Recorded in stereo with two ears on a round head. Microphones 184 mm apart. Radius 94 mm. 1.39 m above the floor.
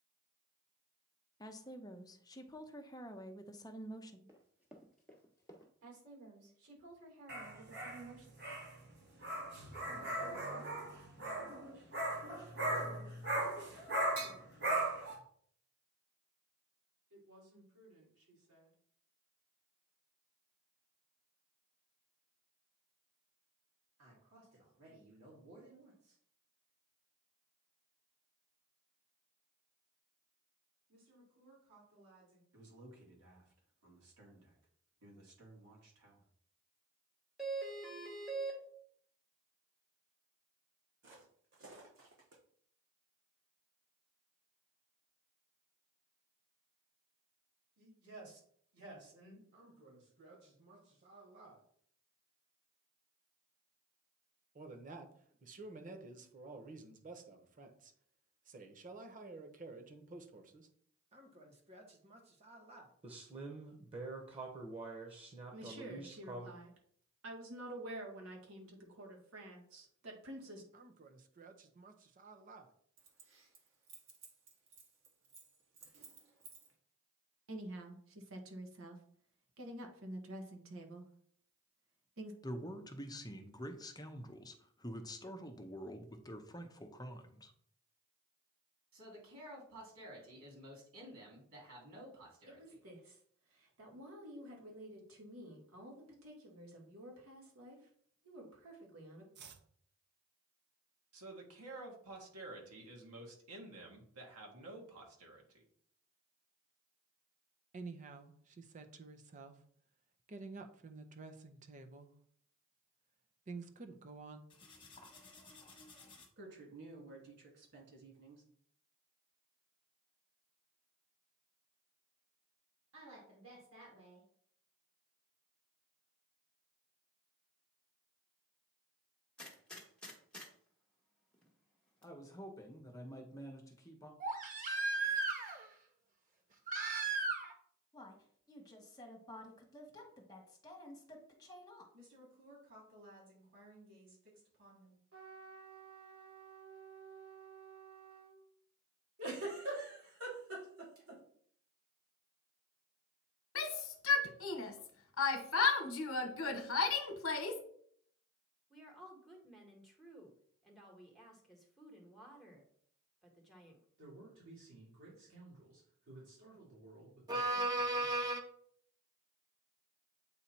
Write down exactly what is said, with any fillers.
As they rose, she pulled her hair away with a sudden motion. As they rose, she pulled her hair away with a sudden motion. It wasn't prudent, she said. I've crossed it already, you know, more than once. Mister McClure caught the lad's... It was located aft, on the stern deck, near the stern watch tower. Y yes, yes, and... I'm gonna scratch as much as I like. More than that, Monsieur Manette is, for all reasons, best out of France. Say, shall I hire a carriage and post horses? I'm going to scratch as much as I like. The slim, bare copper wire snapped Monsieur, on the loose she replied, I was not aware when I came to the court of France that Princess... I'm going to scratch as much as I like. Anyhow, she said to herself, getting up from the dressing table. Things... There were to be seen great scoundrels who had startled the world with their frightful crimes. So the care of posterity is most in them that have no posterity. It was this, that while you had related to me all the particulars of your past life, you were perfectly on a... So the care of posterity is most in them that have no posterity. Anyhow, she said to herself, getting up from the dressing table. Things couldn't go on. Gertrude knew where Dietrich spent his evenings. I like them best that way. I was hoping that I might manage to keep on... Why, you just said a body could lift up the bedstead and slip the chain off. Mister McClure caught the lad's inquiring gaze fixed upon him. Mister Penis, I found you a good hiding place. We are all good men and true, and all we ask is food and water. But the giant... There were to be seen great scoundrels who had startled the world with...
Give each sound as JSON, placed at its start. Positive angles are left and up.
{"t": 1.4, "sound": "a woman speaking", "side_deg": 20, "distance_m": 0.6}
{"t": 4.3, "sound": "running footsteps", "side_deg": -15, "distance_m": 1.4}
{"t": 5.8, "sound": "a woman speaking", "side_deg": -85, "distance_m": 4.0}
{"t": 7.3, "sound": "a dog barking", "side_deg": -60, "distance_m": 2.0}
{"t": 14.2, "sound": "tapping", "side_deg": -85, "distance_m": 4.0}
{"t": 17.1, "sound": "a woman speaking", "side_deg": -85, "distance_m": 3.5}
{"t": 24.0, "sound": "a man speaking", "side_deg": -80, "distance_m": 1.9}
{"t": 30.9, "sound": "a woman speaking", "side_deg": -85, "distance_m": 3.0}
{"t": 32.5, "sound": "a man speaking", "side_deg": -80, "distance_m": 2.0}
{"t": 37.4, "sound": "a doorbell", "side_deg": 0, "distance_m": 1.4}
{"t": 41.0, "sound": "footsteps", "side_deg": -65, "distance_m": 4.0}
{"t": 47.8, "sound": "a man speaking", "side_deg": -80, "distance_m": 3.0}
{"t": 49.5, "sound": "a man speaking", "side_deg": -60, "distance_m": 1.8}
{"t": 54.5, "sound": "a man speaking", "side_deg": -40, "distance_m": 0.9}
{"t": 61.1, "sound": "a man speaking", "side_deg": -30, "distance_m": 1.3}
{"t": 63.0, "sound": "a man speaking", "side_deg": -30, "distance_m": 0.8}
{"t": 65.5, "sound": "a woman speaking", "side_deg": -65, "distance_m": 1.7}
{"t": 70.7, "sound": "a man speaking", "side_deg": -40, "distance_m": 0.7}
{"t": 73.0, "sound": "keys jangling", "side_deg": -65, "distance_m": 1.4}
{"t": 77.5, "sound": "a woman speaking", "side_deg": -65, "distance_m": 1.2}
{"t": 82.4, "sound": "a man speaking", "side_deg": 20, "distance_m": 0.6}
{"t": 88.9, "sound": "a man speaking", "side_deg": -75, "distance_m": 3.0}
{"t": 92.5, "sound": "a woman speaking", "side_deg": -70, "distance_m": 2.0}
{"t": 99.3, "sound": "chopping", "side_deg": -55, "distance_m": 0.7}
{"t": 101.1, "sound": "a man speaking", "side_deg": -85, "distance_m": 1.6}
{"t": 107.7, "sound": "a woman speaking", "side_deg": -35, "distance_m": 0.6}
{"t": 114.5, "sound": "cutlery clinking", "side_deg": 25, "distance_m": 1.3}
{"t": 116.4, "sound": "a woman speaking", "side_deg": -60, "distance_m": 3.0}
{"t": 122.9, "sound": "a woman speaking", "side_deg": -75, "distance_m": 2.0}
{"t": 129.4, "sound": "a gunshot", "side_deg": 5, "distance_m": 1.1}
{"t": 132.0, "sound": "a man speaking", "side_deg": 15, "distance_m": 1.1}
{"t": 134.2, "sound": "a baby crying", "side_deg": -40, "distance_m": 1.1}
{"t": 137.9, "sound": "a woman speaking", "side_deg": 20, "distance_m": 1.3}
{"t": 141.9, "sound": "a woman speaking", "side_deg": -70, "distance_m": 3.0}
{"t": 145.1, "sound": "a trumpet", "side_deg": -75, "distance_m": 2.0}
{"t": 149.2, "sound": "a giggle", "side_deg": -75, "distance_m": 2.5}
{"t": 153.6, "sound": "a shout", "side_deg": 75, "distance_m": 1.0}
{"t": 158.7, "sound": "a woman speaking", "side_deg": 0, "distance_m": 1.4}
{"t": 164.0, "sound": "a man speaking", "side_deg": -85, "distance_m": 3.0}
{"t": 167.3, "sound": "a violin", "side_deg": -20, "distance_m": 0.7}